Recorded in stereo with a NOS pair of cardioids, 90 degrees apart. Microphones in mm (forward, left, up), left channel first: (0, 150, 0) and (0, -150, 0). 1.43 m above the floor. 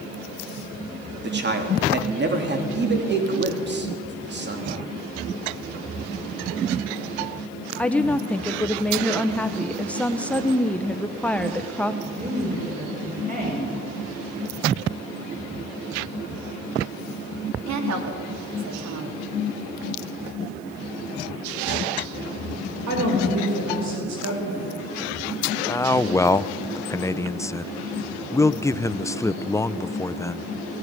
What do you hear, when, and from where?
1.2 s a man speaking: 35° right, 3.5 m
7.8 s a woman speaking: 5° left, 0.8 m
12.1 s a woman speaking: 30° right, 7 m
17.7 s a woman speaking: 65° right, 3.5 m
22.9 s a woman speaking: 65° right, 5 m
25.7 s a man speaking: 10° left, 0.7 m